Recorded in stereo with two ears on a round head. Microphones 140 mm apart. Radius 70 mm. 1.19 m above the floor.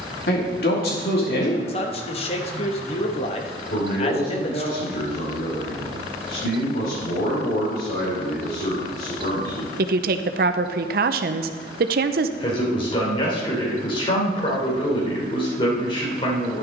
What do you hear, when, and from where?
0.3 s a man speaking: 65° left (ahead or behind), 3 m
1.7 s a man speaking: 35° left (ahead or behind), 1.3 m
3.7 s a man speaking: 60° left (ahead or behind), 4.5 m
9.8 s a woman speaking: 65° right (ahead or behind), 0.7 m
12.4 s a man speaking: 30° left (ahead or behind), 4 m